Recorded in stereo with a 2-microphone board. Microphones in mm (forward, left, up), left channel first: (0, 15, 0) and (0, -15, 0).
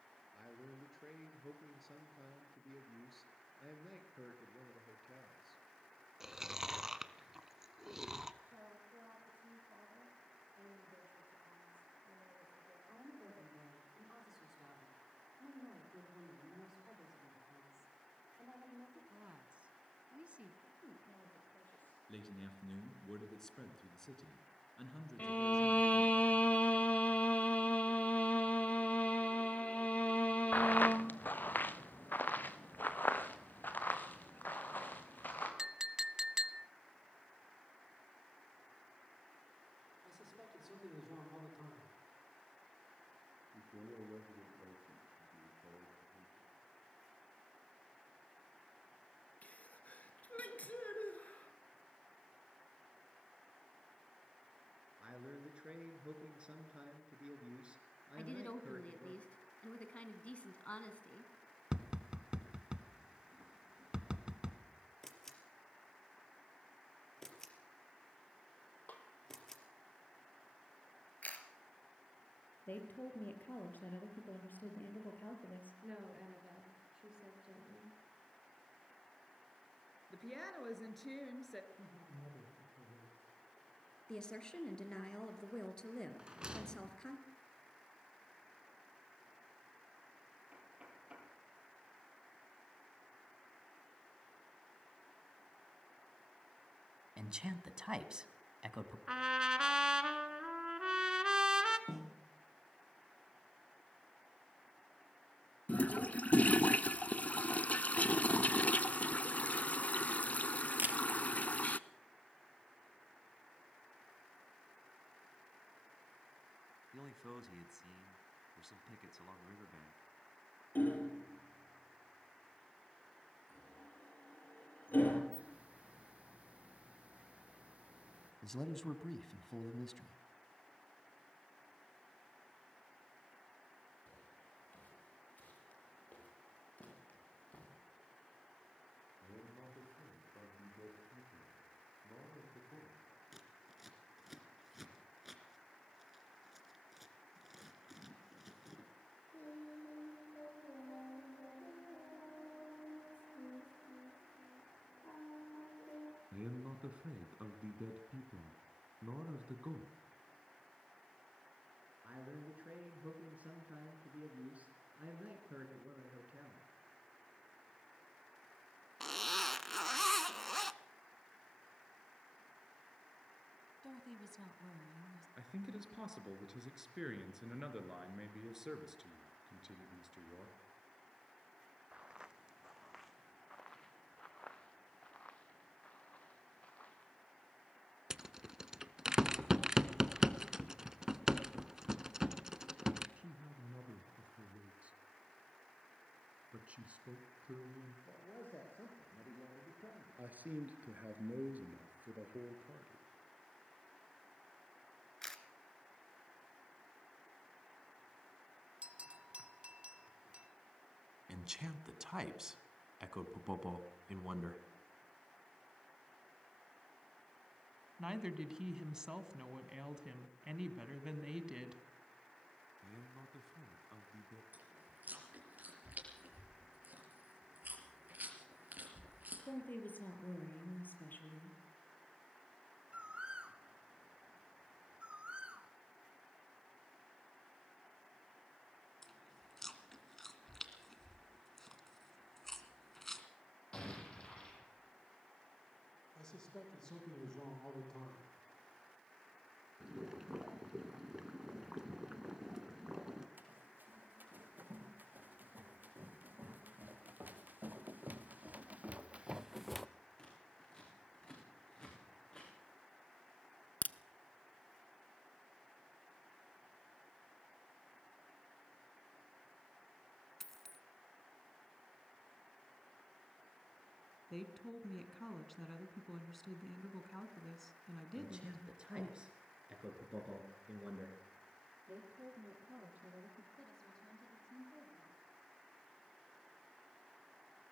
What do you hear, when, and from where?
0.3 s a man speaking: 5° left (ahead or behind), 3 m
6.2 s chewing: 15° right (ahead or behind), 1.1 m
8.4 s a woman speaking: 80° right, 5.5 m
12.9 s a woman speaking: 15° right (ahead or behind), 9 m
19.1 s a woman speaking: 40° right (ahead or behind), 1.8 m
20.6 s a woman speaking: 70° left (ahead or behind), 4.5 m
22.1 s a man speaking: 15° left (ahead or behind), 2.5 m
25.2 s a violin: 50° left (ahead or behind), 1.4 m
30.5 s footsteps: 70° left (ahead or behind), 0.8 m; by 35.5 s 75° left (ahead or behind), 4.5 m
35.6 s a clink: 20° right (ahead or behind), 0.7 m
40.0 s a man speaking: 10° right (ahead or behind), 9 m
43.5 s a man speaking: 50° right (ahead or behind), 4 m
49.4 s a sneeze: 55° left (ahead or behind), 3 m
55.0 s a man speaking: 35° right (ahead or behind), 3 m
58.1 s a woman speaking: 45° left (ahead or behind), 2 m
61.7 s tapping: 25° right (ahead or behind), 1.1 m
65.0 s a camera shutter: 15° left (ahead or behind), 3.5 m
68.9 s a snare drum: 60° left (ahead or behind), 3 m
71.2 s a camera shutter: 60° left (ahead or behind), 3 m
72.7 s a woman speaking: 70° left (ahead or behind), 4 m
75.8 s a woman speaking: 25° right (ahead or behind), 4.5 m
80.1 s a woman speaking: 5° left (ahead or behind), 3 m
81.7 s a man speaking: 65° left (ahead or behind), 4.5 m
84.1 s a woman speaking: 25° left (ahead or behind), 2.5 m
86.2 s a rattle: 30° right (ahead or behind), 2.5 m
90.5 s knocking: 35° right (ahead or behind), 4 m
97.2 s a man speaking: 25° right (ahead or behind), 1.3 m
99.1 s a trumpet: 25° right (ahead or behind), 1.5 m
101.9 s a snare drum: 5° right (ahead or behind), 3 m
105.7 s a toilet flushing: 55° left (ahead or behind), 0.6 m
110.8 s a camera shutter: 70° right (ahead or behind), 1.2 m
116.9 s a man speaking: 10° right (ahead or behind), 1.2 m
120.8 s hammering: 75° left (ahead or behind), 3 m
125.3 s a hiss: 45° right (ahead or behind), 3.5 m
128.4 s a man speaking: 10° left (ahead or behind), 1.0 m
134.1 s footsteps: 65° left (ahead or behind), 7.5 m; by 137.7 s 50° left (ahead or behind), 6 m
139.2 s a man speaking: 65° left (ahead or behind), 6.5 m
143.3 s scissors: 5° right (ahead or behind), 2.5 m
149.3 s singing: 80° left, 9.5 m
156.3 s a man speaking: 40° right (ahead or behind), 1.6 m
162.0 s a man speaking: 50° right (ahead or behind), 2.5 m
169.0 s a zipper: 10° left (ahead or behind), 0.8 m
173.8 s a woman speaking: 10° left (ahead or behind), 1.0 m
175.4 s a man speaking: 15° right (ahead or behind), 3 m
181.9 s footsteps: 40° right (ahead or behind), 0.9 m; by 187.1 s 50° left (ahead or behind), 2.5 m
188.1 s a rattle: 20° right (ahead or behind), 0.8 m
193.2 s a man speaking: 45° right (ahead or behind), 1.9 m
198.1 s a man speaking: 70° left (ahead or behind), 4 m
200.2 s a man speaking: 65° right (ahead or behind), 2.5 m
205.2 s a camera shutter: 15° left (ahead or behind), 1.8 m
208.8 s a bell: 40° right (ahead or behind), 1.3 m
211.3 s a man speaking: 20° right (ahead or behind), 1.3 m
218.0 s a woman speaking: 20° right (ahead or behind), 1.5 m
222.8 s a man speaking: 5° right (ahead or behind), 1.4 m
224.5 s chewing: 65° right (ahead or behind), 4 m
229.4 s a woman speaking: 75° left (ahead or behind), 4.5 m
232.9 s a bird: 40° right (ahead or behind), 1.3 m
239.0 s chewing: 10° left (ahead or behind), 2.5 m
243.7 s an explosion: 30° left (ahead or behind), 6.5 m
246.2 s a man speaking: 25° left (ahead or behind), 7.5 m
249.8 s boiling: 15° right (ahead or behind), 1.7 m
253.4 s running footsteps: 85° right, 7.5 m; by 259.9 s 15° left (ahead or behind), 0.8 m
260.2 s scissors: 30° left (ahead or behind), 8.5 m
263.8 s a crack: 60° left (ahead or behind), 0.7 m
270.4 s a dropped coin: 10° left (ahead or behind), 1.0 m
274.3 s a woman speaking: 5° left (ahead or behind), 2 m
278.1 s a man speaking: 30° right (ahead or behind), 3 m
281.9 s a woman speaking: 70° right (ahead or behind), 6 m
283.6 s a woman speaking: 25° left (ahead or behind), 9 m